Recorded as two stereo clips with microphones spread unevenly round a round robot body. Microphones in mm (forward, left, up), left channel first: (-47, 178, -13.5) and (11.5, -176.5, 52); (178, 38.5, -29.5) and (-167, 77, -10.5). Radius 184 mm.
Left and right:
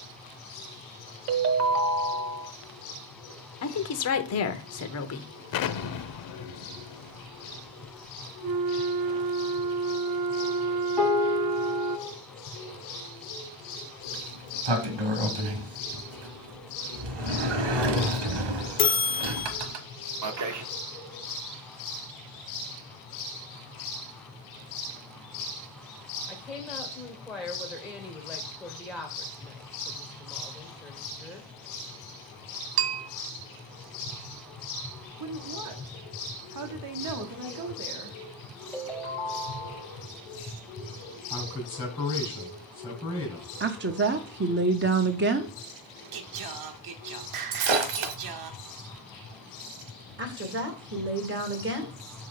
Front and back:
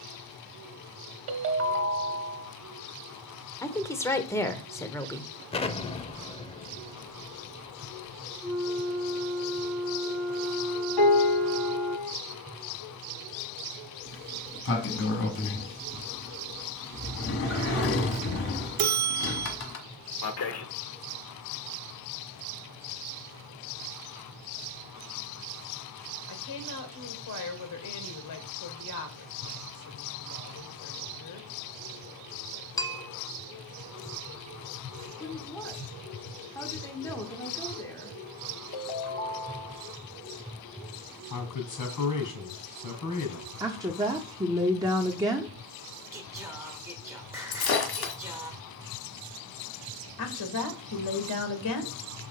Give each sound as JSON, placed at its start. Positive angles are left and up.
{"t": 1.3, "sound": "a ringtone", "azimuth_deg": -130, "distance_m": 0.9}
{"t": 3.6, "sound": "a woman speaking", "azimuth_deg": 75, "distance_m": 1.2}
{"t": 5.5, "sound": "an explosion", "azimuth_deg": 65, "distance_m": 0.7}
{"t": 8.4, "sound": "a flute", "azimuth_deg": -95, "distance_m": 0.5}
{"t": 11.0, "sound": "a piano", "azimuth_deg": 5, "distance_m": 4.0}
{"t": 14.0, "sound": "a sliding door", "azimuth_deg": -60, "distance_m": 1.2}
{"t": 18.8, "sound": "a bell", "azimuth_deg": 150, "distance_m": 1.1}
{"t": 20.2, "sound": "a man speaking", "azimuth_deg": -40, "distance_m": 1.0}
{"t": 26.3, "sound": "a woman speaking", "azimuth_deg": 15, "distance_m": 2.0}
{"t": 32.8, "sound": "a bell", "azimuth_deg": -85, "distance_m": 1.1}
{"t": 35.2, "sound": "a woman speaking", "azimuth_deg": -80, "distance_m": 1.1}
{"t": 38.7, "sound": "a ringtone", "azimuth_deg": 10, "distance_m": 4.5}
{"t": 41.3, "sound": "a man speaking", "azimuth_deg": 20, "distance_m": 4.0}
{"t": 43.6, "sound": "a woman speaking", "azimuth_deg": -115, "distance_m": 0.7}
{"t": 46.1, "sound": "singing", "azimuth_deg": -105, "distance_m": 1.0}
{"t": 47.5, "sound": "breaking glass", "azimuth_deg": -60, "distance_m": 1.5}
{"t": 50.2, "sound": "a woman speaking", "azimuth_deg": -20, "distance_m": 2.0}